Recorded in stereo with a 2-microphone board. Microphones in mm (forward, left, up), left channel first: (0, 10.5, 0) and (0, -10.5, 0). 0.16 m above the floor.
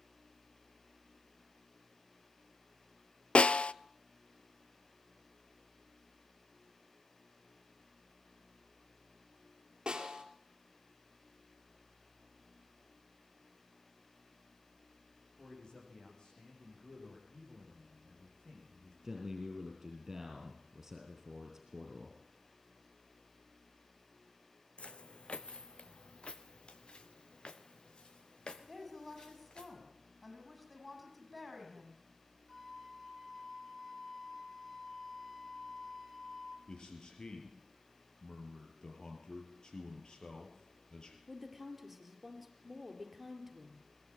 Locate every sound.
3.4 s a snare drum: 70° left (ahead or behind), 0.5 m
9.9 s a snare drum: 40° right (ahead or behind), 3.5 m
15.4 s a man speaking: 45° left (ahead or behind), 9.5 m
19.0 s a man speaking: 20° right (ahead or behind), 3.5 m
24.8 s footsteps: 75° left (ahead or behind), 0.7 m; by 29.7 s 45° left (ahead or behind), 3 m
28.7 s a woman speaking: 5° left (ahead or behind), 8 m
32.5 s a flute: 30° left (ahead or behind), 6.5 m
36.7 s a man speaking: 45° left (ahead or behind), 4.5 m
41.3 s a woman speaking: 5° right (ahead or behind), 3.5 m